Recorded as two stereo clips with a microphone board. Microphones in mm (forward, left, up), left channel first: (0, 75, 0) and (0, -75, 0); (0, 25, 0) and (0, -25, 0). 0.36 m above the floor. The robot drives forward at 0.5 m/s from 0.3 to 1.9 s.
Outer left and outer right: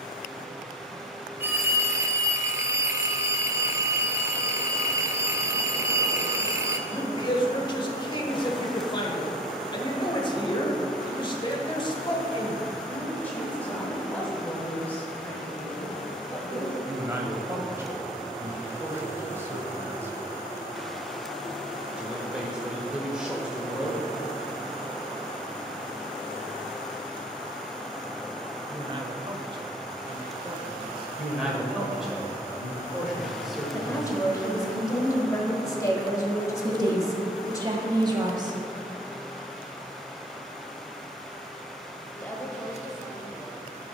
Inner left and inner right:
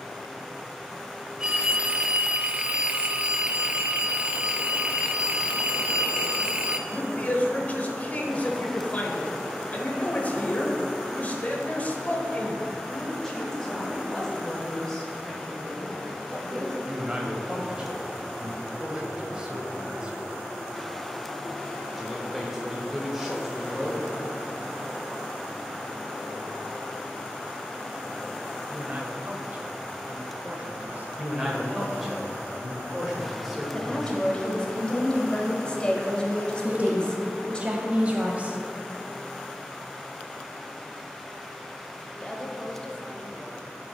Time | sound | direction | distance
1.4 | a phone ringing | 15° right (ahead or behind) | 0.7 m
6.9 | a man speaking | 30° left (ahead or behind) | 1.1 m
12.9 | a woman speaking | 10° left (ahead or behind) | 1.7 m
16.9 | a man speaking | 15° right (ahead or behind) | 1.4 m
21.9 | a man speaking | 5° right (ahead or behind) | 1.2 m
28.7 | a man speaking | 35° right (ahead or behind) | 1.0 m
31.2 | a man speaking | 5° right (ahead or behind) | 1.4 m
33.7 | a woman speaking | 20° left (ahead or behind) | 1.3 m
36.6 | a woman speaking | 30° right (ahead or behind) | 1.4 m
42.1 | a woman speaking | 15° left (ahead or behind) | 1.2 m